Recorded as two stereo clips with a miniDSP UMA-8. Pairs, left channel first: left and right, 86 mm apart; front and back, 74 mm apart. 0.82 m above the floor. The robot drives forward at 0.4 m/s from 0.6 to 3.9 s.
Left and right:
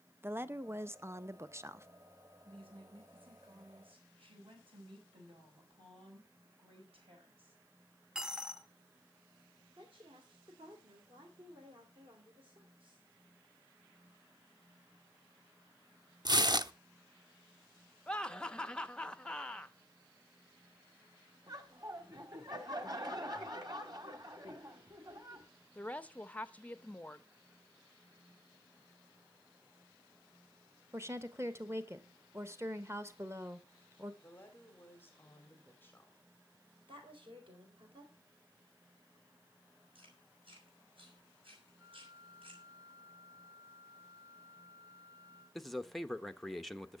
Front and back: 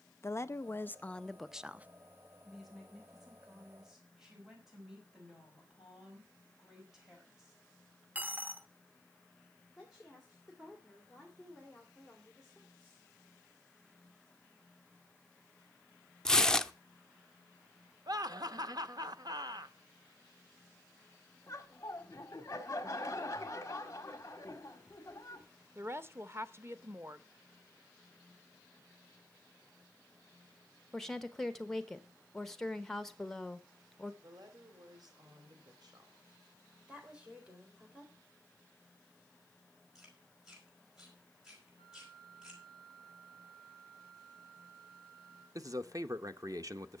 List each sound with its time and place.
0.2 s a woman speaking: 35° right, 0.6 m; by 1.9 s 125° right, 0.5 m
2.5 s a woman speaking: 90° right, 4.5 m; by 7.6 s 100° right, 4.5 m
8.2 s a dropped coin: 165° right, 0.7 m
9.8 s a woman speaking: 95° right, 2.5 m
16.2 s tearing paper: 80° right, 0.5 m
18.1 s laughter: 170° left, 0.8 m
21.5 s laughter: 50° right, 1.9 m
25.8 s a woman speaking: 155° left, 0.6 m
30.9 s a woman speaking: 80° right, 0.9 m
34.2 s a woman speaking: 155° left, 2 m
36.9 s a woman speaking: 105° right, 4 m
40.0 s chewing: 100° right, 5 m
41.8 s a flute: 160° left, 2.5 m
45.5 s a man speaking: straight behind, 0.7 m